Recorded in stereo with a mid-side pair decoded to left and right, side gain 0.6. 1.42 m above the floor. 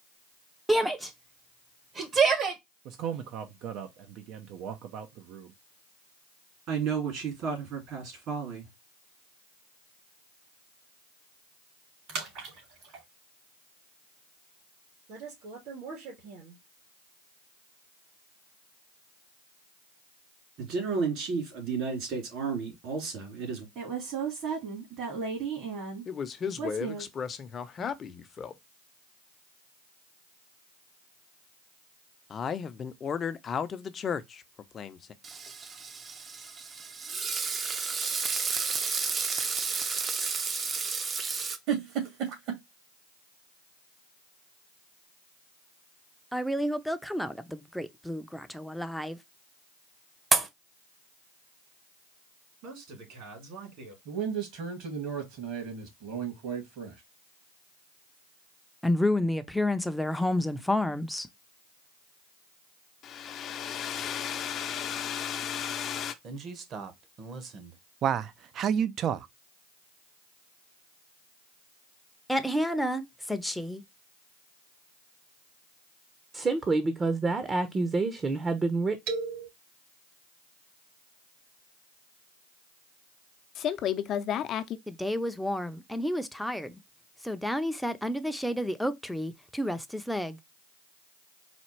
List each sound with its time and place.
0.7 s a shout: 10° right, 0.6 m; by 2.6 s 50° right, 1.4 m
2.9 s a man speaking: 70° right, 0.6 m
6.7 s a woman speaking: 65° right, 2.5 m
12.1 s a splash: 65° right, 2.5 m
15.1 s a woman speaking: 65° right, 3 m
20.6 s a man speaking: 65° right, 3 m
23.8 s a woman speaking: 60° right, 2 m
26.1 s a man speaking: 40° left, 0.8 m
32.3 s a man speaking: 40° left, 0.6 m
35.2 s frying: 35° right, 0.7 m
41.7 s a giggle: 65° right, 1.9 m
46.3 s a woman speaking: straight ahead, 0.6 m
50.3 s a pop: 25° right, 0.9 m
52.6 s a man speaking: 70° right, 3 m
54.0 s a man speaking: 70° right, 2.5 m
58.8 s a woman speaking: 5° left, 0.6 m
63.0 s a hair dryer: 45° left, 0.7 m
66.2 s a man speaking: 50° right, 1.1 m
68.0 s a man speaking: 50° right, 0.5 m
72.3 s a woman speaking: straight ahead, 0.7 m
76.3 s a woman speaking: 30° right, 0.8 m
79.1 s a man speaking: 70° right, 2.0 m
83.5 s a woman speaking: 55° left, 0.7 m
84.9 s a woman speaking: straight ahead, 0.6 m